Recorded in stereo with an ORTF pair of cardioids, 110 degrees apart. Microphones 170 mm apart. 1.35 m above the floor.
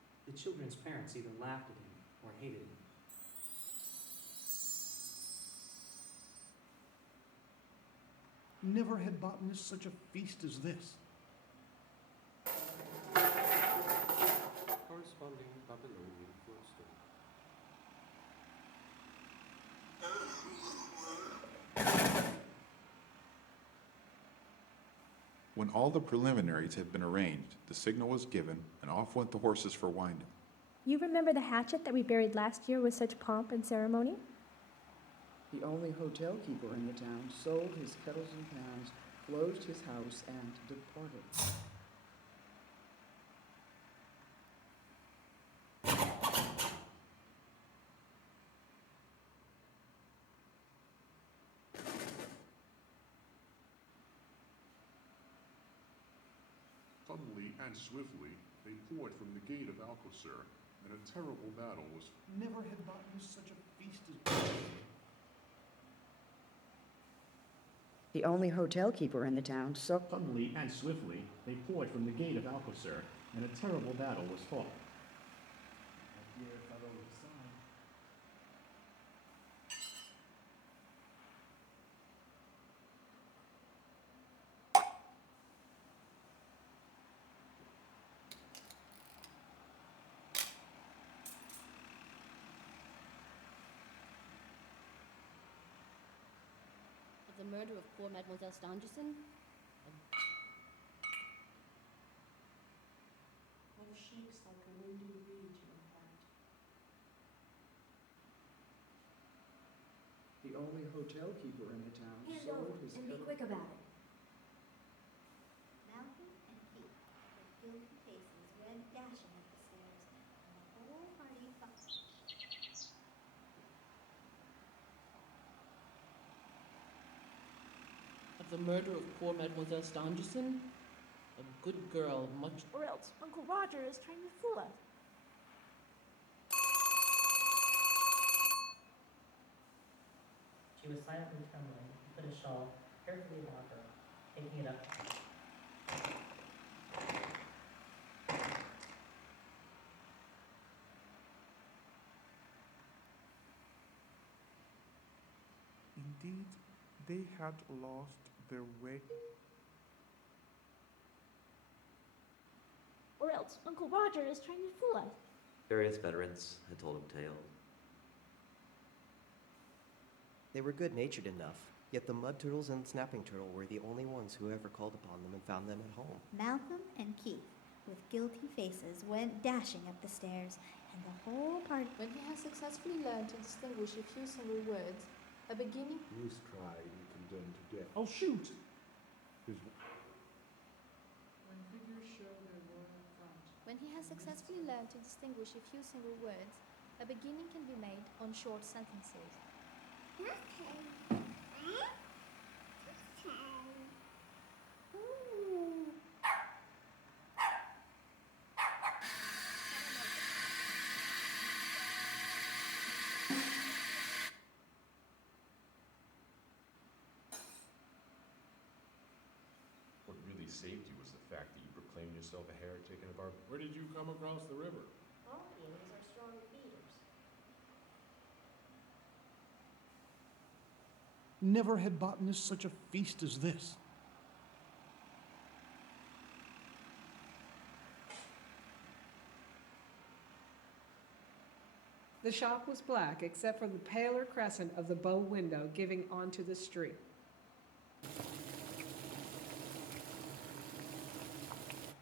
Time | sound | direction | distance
0.3 | a man speaking | 55° right | 3.5 m
3.1 | a chime | 30° right | 0.6 m
8.6 | a man speaking | 55° left | 0.7 m
12.5 | a rattle | 55° right | 0.9 m
14.9 | a man speaking | 25° right | 1.4 m
20.0 | a cough | 40° right | 3 m
21.8 | an explosion | 10° left | 1.2 m
25.6 | a man speaking | 65° right | 0.6 m
30.9 | a woman speaking | 15° left | 0.5 m
35.5 | a woman speaking | 30° right | 1.0 m
41.3 | chopping | 25° right | 2.5 m
45.8 | a zipper | 35° right | 2.5 m
51.7 | an explosion | 60° left | 0.7 m
57.1 | a man speaking | 25° right | 1.2 m
62.3 | a man speaking | 40° right | 1.7 m
64.3 | a gunshot | 30° right | 2.0 m
68.1 | a woman speaking | 5° left | 0.5 m
70.1 | a man speaking | 30° right | 1.0 m
76.1 | a man speaking | 55° right | 2 m
79.7 | dishes clattering | 50° right | 1.7 m
84.7 | dripping | 20° right | 0.5 m
88.3 | a camera shutter | 70° right | 1.2 m
91.2 | a dropped coin | 40° right | 3 m
97.3 | a woman speaking | 40° right | 0.6 m
100.1 | a clink | 30° right | 1.4 m
103.8 | a woman speaking | 65° right | 3.5 m
110.4 | a woman speaking | 65° right | 2.5 m
112.2 | a woman speaking | 65° right | 1.6 m
115.8 | a woman speaking | 50° right | 3 m
121.8 | a bird | straight ahead | 1.4 m
128.4 | a woman speaking | 40° right | 1.2 m
132.7 | a woman speaking | 15° right | 0.7 m
136.5 | a phone ringing | 5° left | 0.8 m
140.8 | a man speaking | 65° right | 3.5 m
144.8 | a crack | 50° right | 3.5 m
156.0 | a man speaking | 15° right | 0.7 m
159.1 | a cowbell | 65° right | 3.5 m
163.2 | a woman speaking | 70° left | 0.5 m
165.7 | a man speaking | 65° left | 0.9 m
170.5 | a man speaking | 55° right | 0.5 m
176.3 | a woman speaking | 60° left | 0.7 m
182.0 | a woman speaking | 20° left | 0.9 m
186.1 | a man speaking | straight ahead | 1.1 m
187.9 | a man speaking | 40° right | 0.7 m
189.8 | a clunk | 65° right | 3 m
191.4 | a woman speaking | 70° right | 3.5 m
193.7 | a woman speaking | 65° right | 0.6 m
200.2 | a child speaking | 45° right | 0.8 m
206.2 | a dog barking | 25° right | 2.5 m
209.0 | crushing | straight ahead | 0.6 m
213.3 | a snare drum | 15° right | 1.2 m
217.3 | cutlery clinking | 10° right | 1.6 m
220.1 | a man speaking | 15° right | 1.6 m
223.5 | a man speaking | 40° right | 1.3 m
225.2 | a woman speaking | 40° right | 3.5 m
231.4 | a man speaking | 35° right | 0.5 m
238.1 | tearing paper | 40° right | 2.5 m
242.2 | a woman speaking | 50° right | 0.7 m
248.0 | boiling | 55° right | 0.5 m